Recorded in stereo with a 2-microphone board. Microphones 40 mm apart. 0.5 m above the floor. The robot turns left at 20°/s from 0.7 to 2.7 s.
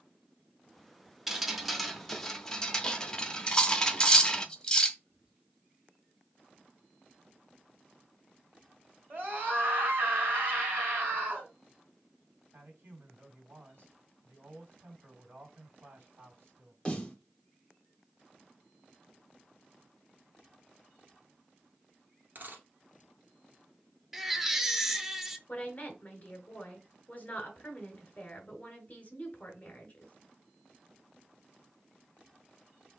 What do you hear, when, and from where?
1.3 s dripping: 5° right (ahead or behind), 0.6 m; by 4.5 s 20° left (ahead or behind), 0.6 m
3.5 s cutlery clinking: 20° left (ahead or behind), 0.7 m
5.1 s whispering: 20° right (ahead or behind), 1.3 m
9.1 s a scream: 50° right (ahead or behind), 2.5 m
12.5 s a man speaking: 60° right (ahead or behind), 2.5 m
16.9 s a snare drum: 25° left (ahead or behind), 1.1 m
22.4 s a dropped coin: 50° right (ahead or behind), 1.4 m
24.1 s a baby crying: 10° right (ahead or behind), 0.5 m
25.5 s a woman speaking: 35° left (ahead or behind), 2.0 m